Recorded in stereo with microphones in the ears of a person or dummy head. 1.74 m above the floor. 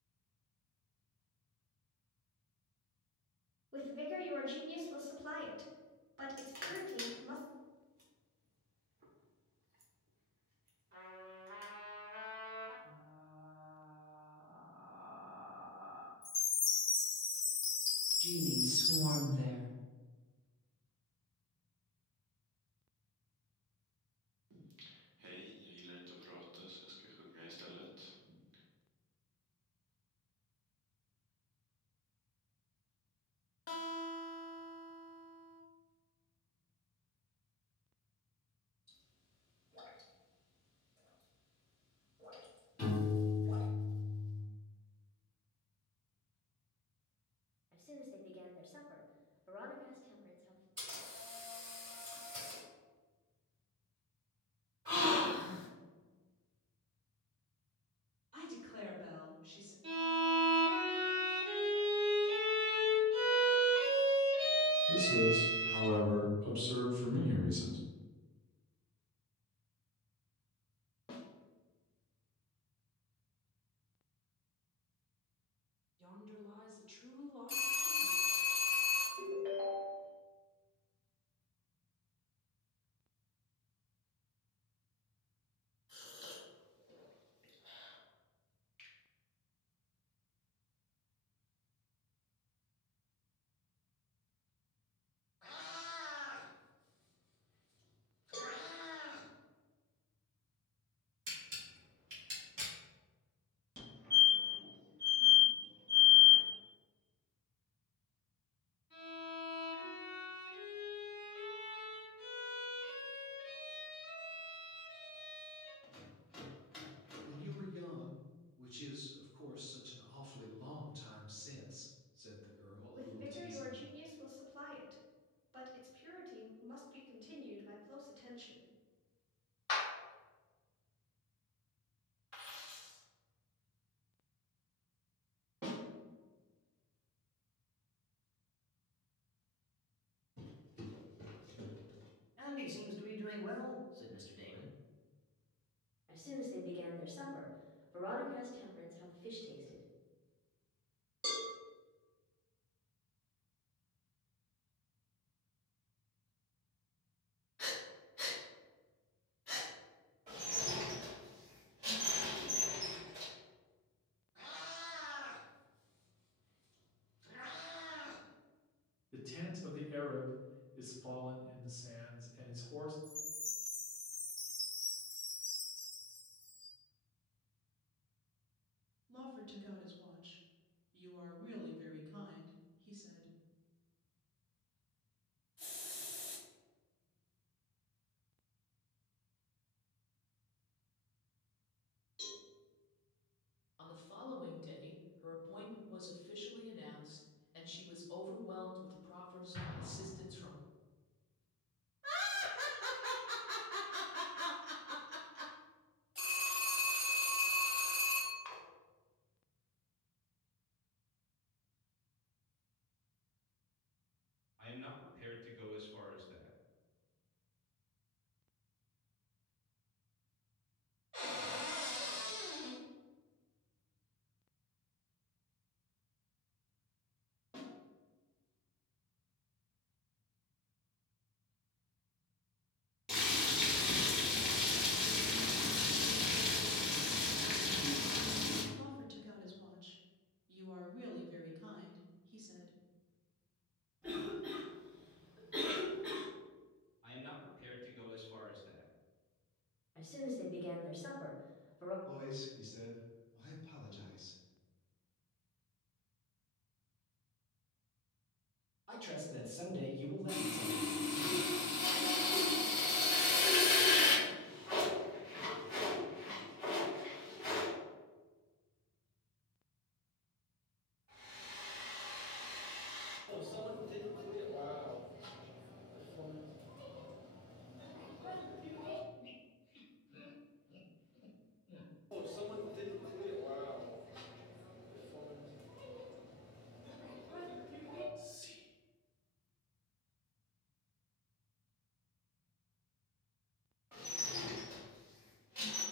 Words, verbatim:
With vigor your genius will supply it, but its purity must... Genies swarm there. Hej, jag gillar inte att prata så jag ska sjunga istället. As soon as they began their supper, Veronica asked Temperance how... I declare, Belle, she said... This is, however, absurd for many reasons. Yonder lies a true life. Which is, of course, such an awfully long time since, said the girl. With vigor your genius will supply it, but its purity must be continued by close attention. Andy seems to be doing well, said Mister Damon. As soon as they began their supper, Veronica asked Temperance how the fish tasted. The tent of the Arab is fallen in the sands, and his horse... Lawford took out his watch. "You are really very kind," he said. On the following day, her appointment was officially announced, and she was overwhelmed with proffers of assistance from I am not prepared to go as far as that. Lawford took out his watch. "You are really very kind," he said. I am not prepared to go as far as that. As soon as they began their supper, Ver- Boys, he said, why apologize? I trust that someday you will let me tell Oh, someone didn't do it. Wow. Oh, someone didn't do it. Wow. See.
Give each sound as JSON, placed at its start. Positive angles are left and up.
{"t": 3.7, "sound": "a woman speaking", "side_deg": -25, "distance_m": 1.2}
{"t": 6.4, "sound": "crushing", "side_deg": -45, "distance_m": 0.6}
{"t": 10.9, "sound": "a trumpet", "side_deg": -50, "distance_m": 0.9}
{"t": 12.8, "sound": "frying", "side_deg": -45, "distance_m": 0.6}
{"t": 16.2, "sound": "a chime", "side_deg": 45, "distance_m": 0.7}
{"t": 18.2, "sound": "a woman speaking", "side_deg": -35, "distance_m": 0.8}
{"t": 24.5, "sound": "singing", "side_deg": -60, "distance_m": 0.6}
{"t": 33.7, "sound": "a guitar", "side_deg": 45, "distance_m": 0.6}
{"t": 38.9, "sound": "a pop", "side_deg": -25, "distance_m": 1.8}
{"t": 42.8, "sound": "a piano", "side_deg": 0, "distance_m": 1.8}
{"t": 47.7, "sound": "a woman speaking", "side_deg": -5, "distance_m": 0.6}
{"t": 50.8, "sound": "a camera shutter", "side_deg": -35, "distance_m": 1.6}
{"t": 54.9, "sound": "a gasp", "side_deg": -30, "distance_m": 1.9}
{"t": 58.3, "sound": "a woman speaking", "side_deg": -40, "distance_m": 1.9}
{"t": 59.8, "sound": "a violin", "side_deg": -25, "distance_m": 0.6}
{"t": 64.9, "sound": "a man speaking", "side_deg": -85, "distance_m": 1.3}
{"t": 71.1, "sound": "a snare drum", "side_deg": 20, "distance_m": 0.6}
{"t": 76.0, "sound": "a woman speaking", "side_deg": -5, "distance_m": 1.1}
{"t": 77.5, "sound": "a phone ringing", "side_deg": -25, "distance_m": 0.9}
{"t": 79.2, "sound": "a ringtone", "side_deg": -10, "distance_m": 0.8}
{"t": 85.9, "sound": "a gasp", "side_deg": -20, "distance_m": 1.8}
{"t": 88.8, "sound": "a finger snap", "side_deg": 0, "distance_m": 2.0}
{"t": 95.4, "sound": "a cat meowing", "side_deg": 5, "distance_m": 1.7}
{"t": 98.3, "sound": "a cowbell", "side_deg": 20, "distance_m": 0.9}
{"t": 101.3, "sound": "a camera shutter", "side_deg": -60, "distance_m": 1.1}
{"t": 103.8, "sound": "a fire alarm", "side_deg": -40, "distance_m": 0.8}
{"t": 108.9, "sound": "a violin", "side_deg": -10, "distance_m": 2.0}
{"t": 115.8, "sound": "a rattle", "side_deg": 0, "distance_m": 0.5}
{"t": 117.2, "sound": "a man speaking", "side_deg": -50, "distance_m": 0.8}
{"t": 122.9, "sound": "a woman speaking", "side_deg": -30, "distance_m": 1.3}
{"t": 129.7, "sound": "a clap", "side_deg": 20, "distance_m": 0.7}
{"t": 132.3, "sound": "a dropped coin", "side_deg": -25, "distance_m": 1.2}
{"t": 135.6, "sound": "a snare drum", "side_deg": -10, "distance_m": 1.2}
{"t": 140.4, "sound": "footsteps", "side_deg": -30, "distance_m": 1.9}
{"t": 142.4, "sound": "a man speaking", "side_deg": -35, "distance_m": 0.9}
{"t": 146.1, "sound": "a woman speaking", "side_deg": -10, "distance_m": 1.3}
{"t": 151.2, "sound": "a cowbell", "side_deg": -20, "distance_m": 0.6}
{"t": 157.6, "sound": "breathing", "side_deg": 10, "distance_m": 1.0}
{"t": 160.3, "sound": "dishes clattering", "side_deg": -40, "distance_m": 1.5}
{"t": 164.3, "sound": "a cat meowing", "side_deg": -25, "distance_m": 1.2}
{"t": 169.1, "sound": "a man speaking", "side_deg": -5, "distance_m": 0.6}
{"t": 173.0, "sound": "a chime", "side_deg": 0, "distance_m": 2.0}
{"t": 179.1, "sound": "a woman speaking", "side_deg": -50, "distance_m": 1.0}
{"t": 185.6, "sound": "a hiss", "side_deg": 10, "distance_m": 1.2}
{"t": 192.2, "sound": "a cowbell", "side_deg": -5, "distance_m": 1.3}
{"t": 193.8, "sound": "a woman speaking", "side_deg": 35, "distance_m": 0.7}
{"t": 199.5, "sound": "an explosion", "side_deg": 25, "distance_m": 1.6}
{"t": 202.0, "sound": "laughter", "side_deg": -55, "distance_m": 0.9}
{"t": 206.2, "sound": "a phone ringing", "side_deg": -5, "distance_m": 1.3}
{"t": 208.4, "sound": "a splash", "side_deg": 10, "distance_m": 0.6}
{"t": 214.6, "sound": "a man speaking", "side_deg": -55, "distance_m": 1.7}
{"t": 221.1, "sound": "a cupboard door", "side_deg": -35, "distance_m": 1.4}
{"t": 227.5, "sound": "a snare drum", "side_deg": -15, "distance_m": 1.3}
{"t": 233.1, "sound": "boiling", "side_deg": 0, "distance_m": 0.7}
{"t": 238.7, "sound": "a woman speaking", "side_deg": -75, "distance_m": 0.7}
{"t": 244.0, "sound": "a cough", "side_deg": -5, "distance_m": 0.7}
{"t": 247.0, "sound": "a man speaking", "side_deg": -30, "distance_m": 2.0}
{"t": 249.9, "sound": "a woman speaking", "side_deg": 5, "distance_m": 1.3}
{"t": 252.0, "sound": "a man speaking", "side_deg": 25, "distance_m": 1.3}
{"t": 258.9, "sound": "a man speaking", "side_deg": -25, "distance_m": 1.1}
{"t": 260.3, "sound": "sawing", "side_deg": 20, "distance_m": 1.1}
{"t": 264.2, "sound": "a drawer", "side_deg": -5, "distance_m": 1.4}
{"t": 271.1, "sound": "a hair dryer", "side_deg": -50, "distance_m": 1.3}
{"t": 273.3, "sound": "a microwave", "side_deg": -20, "distance_m": 0.8}
{"t": 279.2, "sound": "a squeak", "side_deg": 30, "distance_m": 0.8}
{"t": 282.1, "sound": "a microwave", "side_deg": -10, "distance_m": 0.5}
{"t": 288.1, "sound": "whispering", "side_deg": 5, "distance_m": 1.0}
{"t": 293.9, "sound": "dishes clattering", "side_deg": -10, "distance_m": 1.0}